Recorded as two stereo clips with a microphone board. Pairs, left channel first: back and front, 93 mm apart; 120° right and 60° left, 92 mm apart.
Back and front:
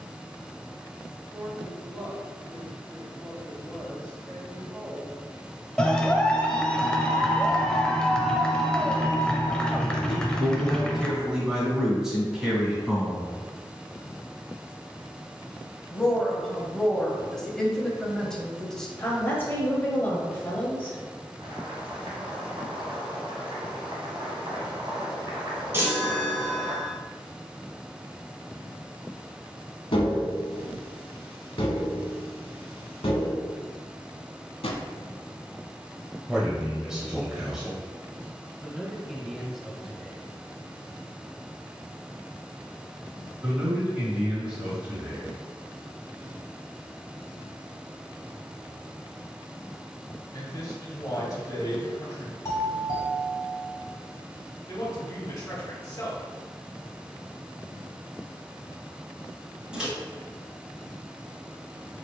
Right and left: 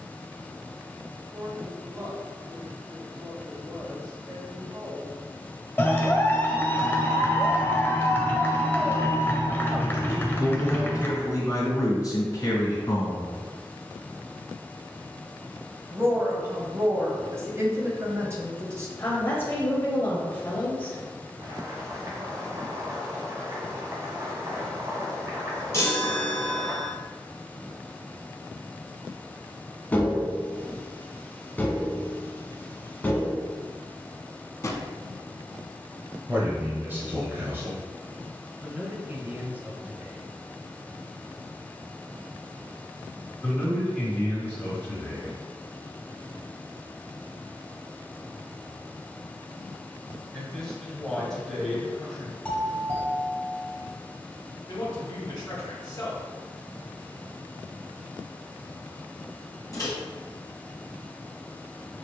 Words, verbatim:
Pull the hair carefully by the roots and carry it home. Roar upon roar as the infinite momentum of the dis- Ah, that's me moving along, fellows. Pardon me, Missus Oldcastle. The noted Indians of today. The noted Indians of today. And this is why today the country, they want to view the treasure itself.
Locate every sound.
1.3 s a woman speaking: 110° left, 1.9 m
5.8 s a clap: 115° right, 0.7 m
10.1 s a man speaking: 80° right, 2.0 m
15.9 s a woman speaking: 100° left, 1.1 m
19.0 s a woman speaking: 145° right, 1.0 m
21.4 s boiling: 15° left, 1.4 m
25.7 s a chime: 65° right, 1.3 m
29.9 s tapping: 170° left, 0.8 m
34.6 s a drawer: 175° right, 0.5 m
36.3 s a man speaking: 75° left, 1.0 m
38.6 s a man speaking: 85° left, 0.9 m
43.4 s a man speaking: 70° right, 1.8 m
50.3 s a man speaking: 155° left, 1.7 m
52.5 s a doorbell: 170° left, 1.6 m
54.7 s a man speaking: 150° right, 1.4 m
59.7 s a microwave: 75° right, 2.0 m